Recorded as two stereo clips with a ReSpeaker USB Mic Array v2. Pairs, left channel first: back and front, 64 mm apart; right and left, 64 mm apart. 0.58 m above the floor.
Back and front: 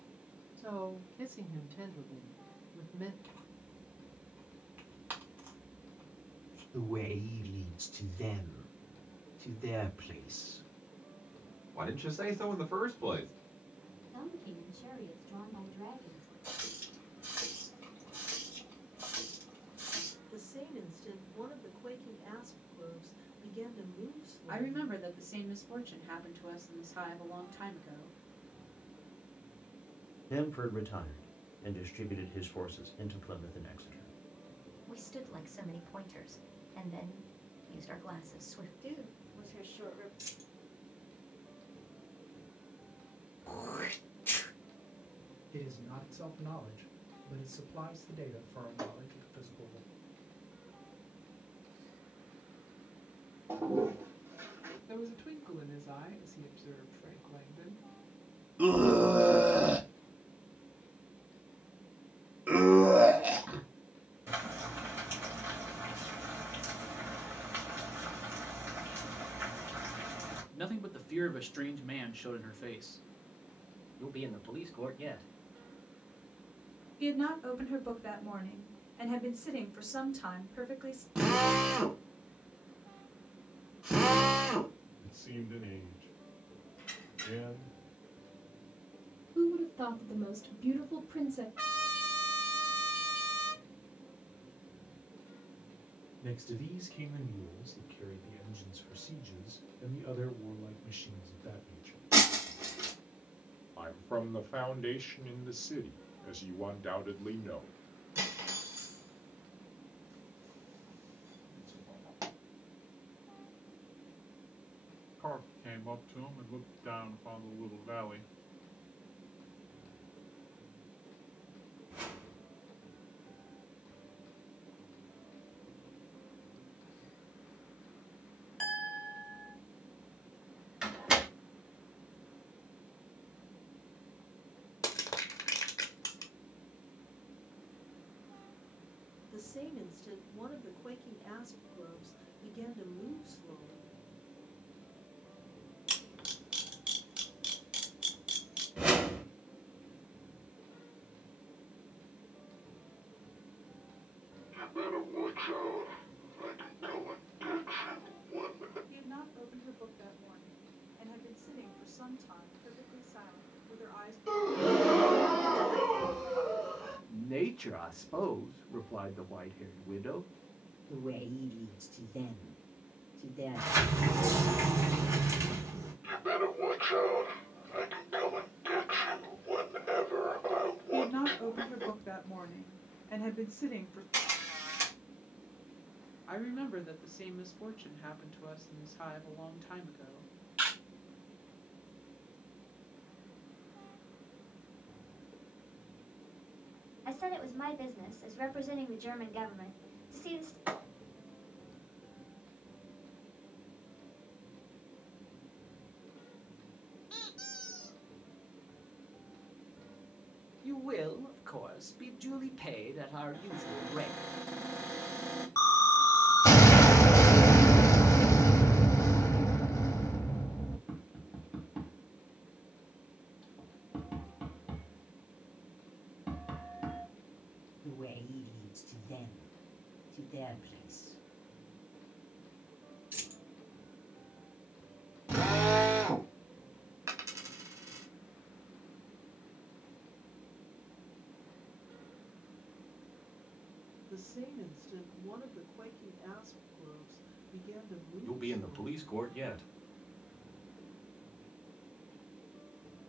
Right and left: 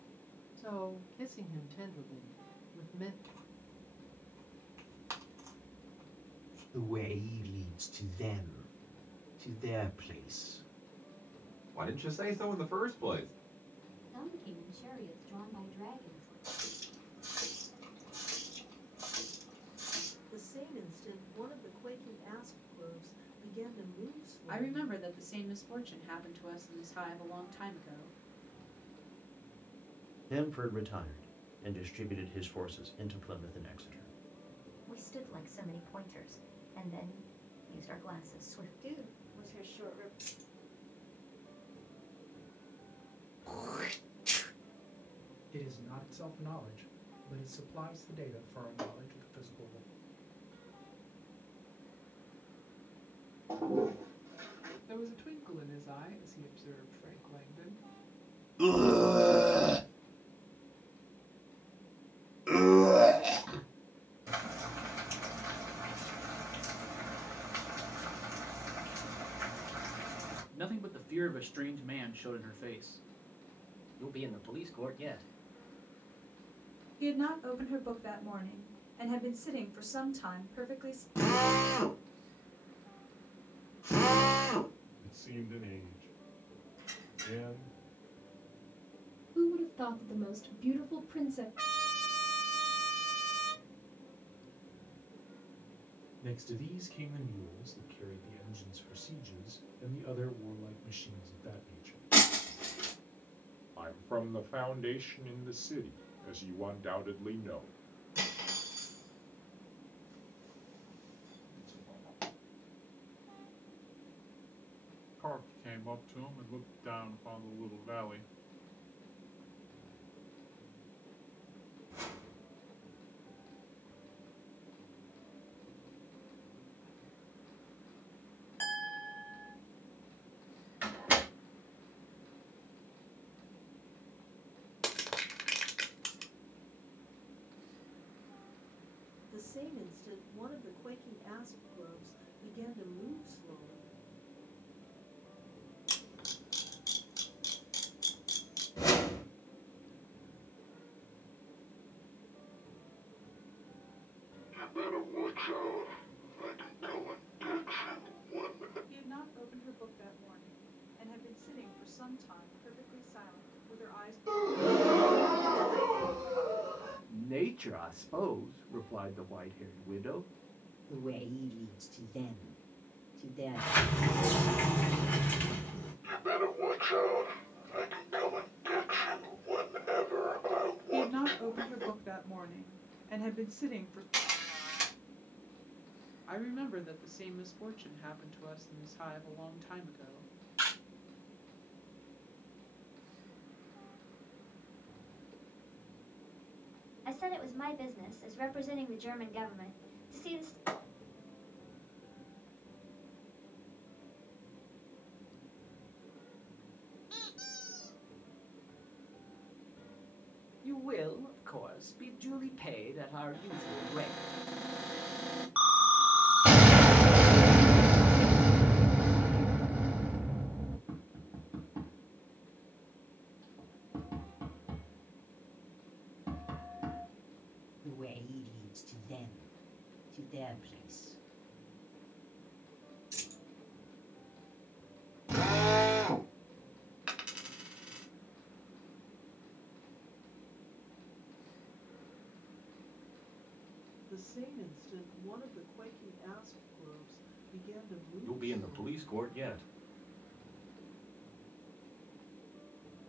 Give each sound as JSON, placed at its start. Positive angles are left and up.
{"t": 0.6, "sound": "a woman speaking", "azimuth_deg": -40, "distance_m": 0.7}
{"t": 3.2, "sound": "tearing paper", "azimuth_deg": 55, "distance_m": 1.0}
{"t": 6.7, "sound": "a man speaking", "azimuth_deg": 35, "distance_m": 1.8}
{"t": 11.7, "sound": "a man speaking", "azimuth_deg": 45, "distance_m": 1.4}
{"t": 14.1, "sound": "a woman speaking", "azimuth_deg": 15, "distance_m": 2.0}
{"t": 16.4, "sound": "a running tap", "azimuth_deg": 55, "distance_m": 1.6}
{"t": 20.2, "sound": "a woman speaking", "azimuth_deg": 70, "distance_m": 1.8}
{"t": 24.5, "sound": "a woman speaking", "azimuth_deg": 5, "distance_m": 1.2}
{"t": 30.3, "sound": "a man speaking", "azimuth_deg": 165, "distance_m": 0.8}
{"t": 34.9, "sound": "a woman speaking", "azimuth_deg": -95, "distance_m": 0.8}
{"t": 38.8, "sound": "a woman speaking", "azimuth_deg": 40, "distance_m": 1.0}
{"t": 40.2, "sound": "a dropped coin", "azimuth_deg": -25, "distance_m": 1.1}
{"t": 43.5, "sound": "throat clearing", "azimuth_deg": -160, "distance_m": 0.5}
{"t": 45.5, "sound": "a man speaking", "azimuth_deg": 15, "distance_m": 2.5}
{"t": 48.8, "sound": "a thud", "azimuth_deg": 5, "distance_m": 1.7}
{"t": 53.5, "sound": "a toilet flushing", "azimuth_deg": 45, "distance_m": 0.6}
{"t": 54.9, "sound": "a woman speaking", "azimuth_deg": 15, "distance_m": 2.0}
{"t": 58.6, "sound": "a scream", "azimuth_deg": 25, "distance_m": 0.6}
{"t": 64.3, "sound": "frying", "azimuth_deg": 50, "distance_m": 1.7}
{"t": 70.5, "sound": "a man speaking", "azimuth_deg": 95, "distance_m": 0.7}
{"t": 74.0, "sound": "a man speaking", "azimuth_deg": 20, "distance_m": 1.0}
{"t": 77.0, "sound": "a woman speaking", "azimuth_deg": 70, "distance_m": 1.9}
{"t": 81.2, "sound": "a drill", "azimuth_deg": -70, "distance_m": 1.0}
{"t": 85.0, "sound": "a man speaking", "azimuth_deg": 55, "distance_m": 1.7}
{"t": 86.8, "sound": "a squeak", "azimuth_deg": 110, "distance_m": 0.7}
{"t": 89.3, "sound": "a woman speaking", "azimuth_deg": 10, "distance_m": 1.3}
{"t": 91.6, "sound": "a trumpet", "azimuth_deg": 50, "distance_m": 1.5}
{"t": 96.2, "sound": "a man speaking", "azimuth_deg": 45, "distance_m": 1.2}
{"t": 102.1, "sound": "breaking glass", "azimuth_deg": -35, "distance_m": 1.1}
{"t": 103.8, "sound": "a man speaking", "azimuth_deg": 110, "distance_m": 0.6}
{"t": 108.2, "sound": "cutlery clinking", "azimuth_deg": 45, "distance_m": 0.9}
{"t": 112.2, "sound": "a pop", "azimuth_deg": -20, "distance_m": 0.8}
{"t": 115.2, "sound": "a man speaking", "azimuth_deg": 15, "distance_m": 1.1}
{"t": 121.9, "sound": "a whoosh", "azimuth_deg": 55, "distance_m": 1.7}
{"t": 128.6, "sound": "a clink", "azimuth_deg": -105, "distance_m": 0.7}
{"t": 130.8, "sound": "a door slam", "azimuth_deg": 65, "distance_m": 0.8}
{"t": 134.8, "sound": "crushing", "azimuth_deg": -175, "distance_m": 0.6}
{"t": 139.2, "sound": "a woman speaking", "azimuth_deg": 90, "distance_m": 0.8}
{"t": 145.9, "sound": "a camera shutter", "azimuth_deg": -70, "distance_m": 0.7}
{"t": 148.8, "sound": "a whoosh", "azimuth_deg": -70, "distance_m": 0.8}
{"t": 154.5, "sound": "laughter", "azimuth_deg": -10, "distance_m": 1.4}
{"t": 158.9, "sound": "a woman speaking", "azimuth_deg": -15, "distance_m": 1.3}
{"t": 164.3, "sound": "a gasp", "azimuth_deg": 90, "distance_m": 1.0}
{"t": 167.1, "sound": "a man speaking", "azimuth_deg": 115, "distance_m": 0.6}
{"t": 170.9, "sound": "a man speaking", "azimuth_deg": 0, "distance_m": 1.5}
{"t": 173.6, "sound": "a sliding door", "azimuth_deg": -30, "distance_m": 0.7}
{"t": 176.0, "sound": "laughter", "azimuth_deg": 50, "distance_m": 1.4}
{"t": 180.9, "sound": "a woman speaking", "azimuth_deg": 160, "distance_m": 0.7}
{"t": 184.1, "sound": "a camera shutter", "azimuth_deg": 10, "distance_m": 1.2}
{"t": 186.3, "sound": "a woman speaking", "azimuth_deg": -145, "distance_m": 0.6}
{"t": 190.6, "sound": "a camera shutter", "azimuth_deg": 65, "distance_m": 1.9}
{"t": 197.1, "sound": "a woman speaking", "azimuth_deg": 10, "distance_m": 2.0}
{"t": 200.7, "sound": "a thud", "azimuth_deg": -50, "distance_m": 0.5}
{"t": 207.1, "sound": "a squeak", "azimuth_deg": -130, "distance_m": 0.6}
{"t": 210.6, "sound": "a man speaking", "azimuth_deg": -85, "distance_m": 0.7}
{"t": 213.3, "sound": "a cupboard door", "azimuth_deg": 5, "distance_m": 1.2}
{"t": 215.6, "sound": "an explosion", "azimuth_deg": 155, "distance_m": 0.6}
{"t": 220.9, "sound": "tapping", "azimuth_deg": 80, "distance_m": 1.1}
{"t": 227.8, "sound": "a man speaking", "azimuth_deg": -160, "distance_m": 0.9}
{"t": 233.1, "sound": "a dropped coin", "azimuth_deg": 55, "distance_m": 1.2}
{"t": 235.3, "sound": "a drill", "azimuth_deg": 45, "distance_m": 1.8}
{"t": 237.1, "sound": "a dropped coin", "azimuth_deg": 20, "distance_m": 0.7}
{"t": 244.0, "sound": "a woman speaking", "azimuth_deg": 35, "distance_m": 1.3}
{"t": 248.2, "sound": "a man speaking", "azimuth_deg": 95, "distance_m": 0.9}